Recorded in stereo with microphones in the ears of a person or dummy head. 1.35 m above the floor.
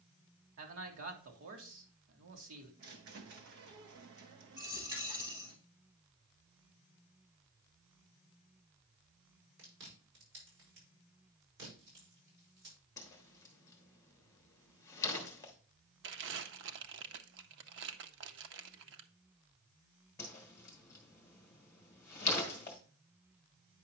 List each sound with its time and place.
0.6 s a man speaking: 70° right (ahead or behind), 1.8 m
2.8 s a squeak: 60° right (ahead or behind), 0.9 m
4.6 s a dropped coin: 15° right (ahead or behind), 2.5 m
9.6 s chewing: 65° right (ahead or behind), 5.5 m
13.0 s a whoosh: 20° left (ahead or behind), 1.2 m
16.0 s crumpling: 65° right (ahead or behind), 0.7 m
20.2 s a whoosh: 20° left (ahead or behind), 1.4 m